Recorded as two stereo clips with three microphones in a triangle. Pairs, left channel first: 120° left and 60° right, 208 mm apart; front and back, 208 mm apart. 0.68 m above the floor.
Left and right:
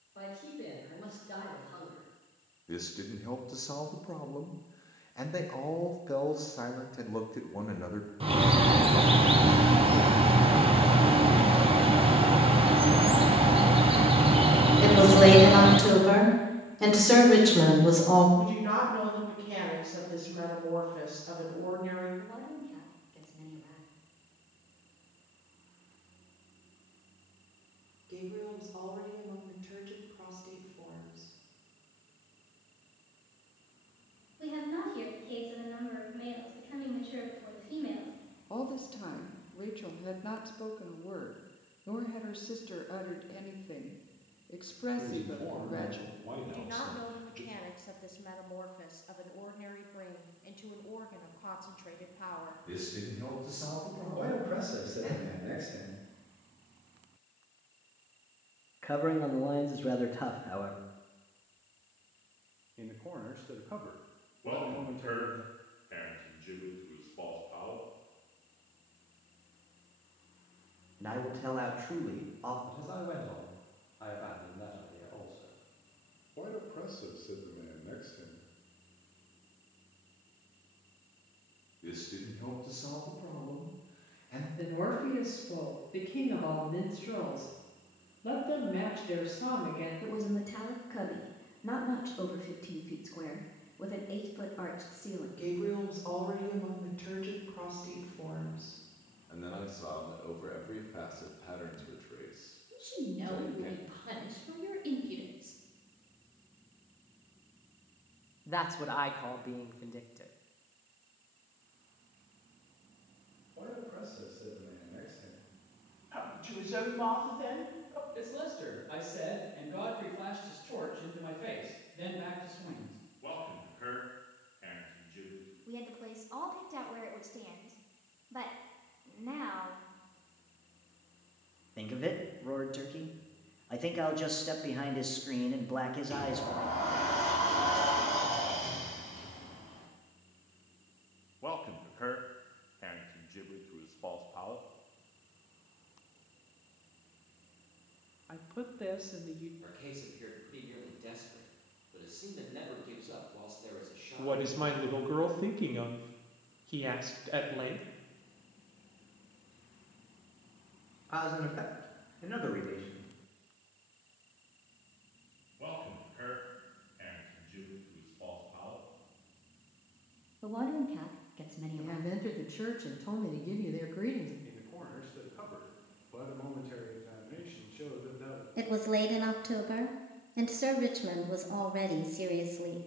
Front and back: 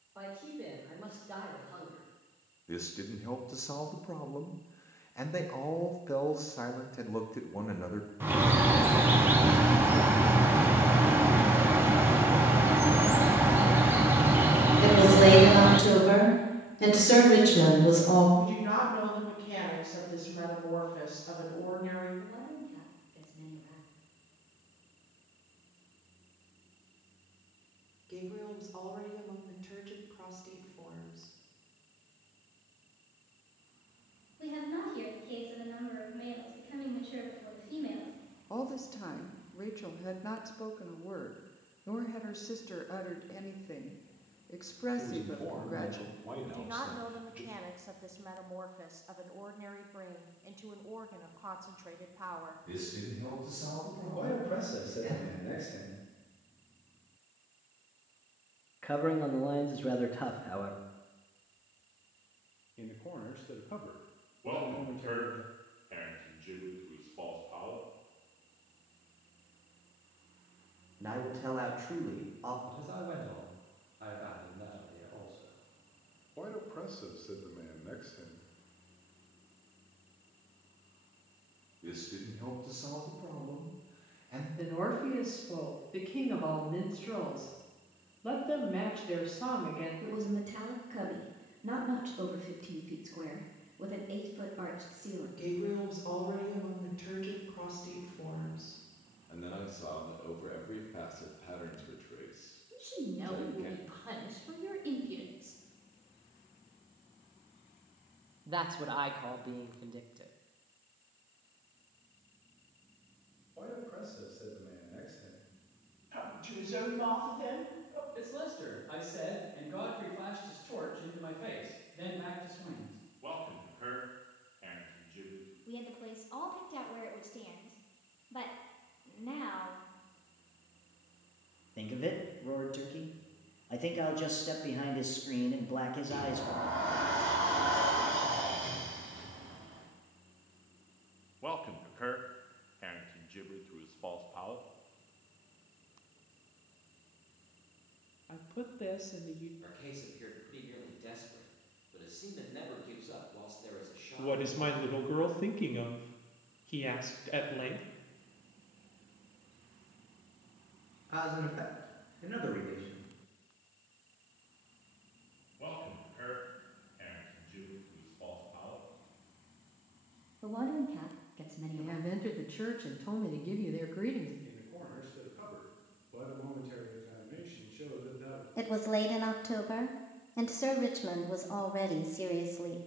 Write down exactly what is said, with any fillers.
If I keep in, I must die of hunger. This didn't help to solve the problem, and they all fell silent and looked at one another. It was late in October, and Sir Richmond was all. We do not know the mechanics of this metamorphosis of an ordinary. The wild cat gets many a rat. Gabriel was already among the turgid prostrate forms. We have not here the case of a number of males becoming mature before the females. All this time, Rachel had not spoken a word, nor had her sister uttered anything expressive of congratulation. We do not know the mechanics of this metamorphosis of an ordinary brain into an organ of concentrated power. This didn't help to solve the problem. Quite impressive, said the man next to him. Covering on the lines is rather tough, however. In the corner stood a cupboard. Welcome, Kirk. Harrington gibbered through his false pout. And I will tell out truly. But as I went on, I abandoned that idea also. Quite oppressive, said the man next to him. This didn't help to solve the problem, and then Orpheus spoke, the king of all minstrels. Let them match their song again. It was a metallic cubby, not much over fifteen feet square, with an eight-foot arched ceiling. Gabriel was already among the turgid prostrate forms. And then I saw that over every facet patterns were traced. You should know you will be punished for your impudence. That's what I call being vindictive. Quite oppressive, said the man next to him. Uh, to his own Martha, then? It's Lester, I said, and Godfrey flashed his torch into my face, then back to Swain's. Welcome, Kirk. Harrington gibbered through. We had the place all picked out where it would stand, but now... Think of it, roared Turkey. I think I'll just step behind his screen and black his eyes for him. Welcome, Kirk. Harrington gibbered through his false pout. I put this in the... Our case appeared pretty nearly desperate, but a seaman never gives up whilst there is a shot. What is my little girl thinking of? He asked at length. Cause and effect. Another relation. Welcome, Kirk. Harrington gibbered through his false pout. The wandering cat gets many a rat. They have entered the church and told me to give you their greetings. In the corner stood a cupboard, but a momentary examination showed that that was... It was late in October, and Sir Richmond was already seriously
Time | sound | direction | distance
0.1 | a man speaking | 100° left | 3 m
2.7 | a man speaking | 65° left | 0.6 m
8.2 | a bird | 110° right | 0.5 m
14.8 | a woman speaking | 30° left | 2.0 m
18.4 | a woman speaking | 30° right | 2.5 m
22.2 | a woman speaking | 150° right | 2.5 m
28.1 | a woman speaking | 90° right | 2.5 m
34.4 | a woman speaking | 30° right | 3 m
38.5 | a woman speaking | 70° left | 0.7 m
45.0 | a man speaking | 100° right | 1.4 m
46.4 | a woman speaking | 110° left | 0.7 m
52.6 | a man speaking | 155° right | 3.5 m
54.2 | a man speaking | 50° right | 2 m
58.8 | a man speaking | 70° left | 0.7 m
62.8 | a man speaking | 5° left | 0.6 m
64.4 | a man speaking | 130° left | 2 m
71.0 | a man speaking | 125° right | 1.2 m
72.7 | a man speaking | 175° right | 1.6 m
76.4 | a man speaking | 85° left | 1.1 m
81.8 | a man speaking | 120° left | 1.3 m
84.6 | a woman speaking | 85° left | 3 m
90.0 | a woman speaking | 175° right | 1.2 m
95.4 | a woman speaking | 40° left | 3 m
99.3 | a man speaking | 50° left | 1.2 m
102.7 | a woman speaking | 105° right | 1.7 m
108.5 | a man speaking | 175° left | 0.5 m
113.6 | a man speaking | 90° right | 3.5 m
116.1 | a woman speaking | 140° right | 3.5 m
118.1 | a man speaking | 105° right | 3.5 m
123.2 | a man speaking | 130° left | 2.0 m
125.7 | a woman speaking | 10° right | 0.9 m
131.8 | a man speaking | 35° left | 0.9 m
136.1 | a sliding door | 175° left | 1.9 m
141.4 | a man speaking | 75° left | 0.6 m
148.3 | a woman speaking | 20° left | 0.7 m
149.6 | a man speaking | 20° right | 2 m
154.2 | a woman speaking | 5° right | 0.7 m
161.1 | a man speaking | 155° right | 2.0 m
165.6 | a man speaking | 30° right | 3.5 m
170.4 | a woman speaking | 130° right | 0.8 m
171.8 | a woman speaking | 70° left | 0.6 m
174.4 | a man speaking | 160° right | 1.7 m
178.6 | a woman speaking | 70° right | 0.8 m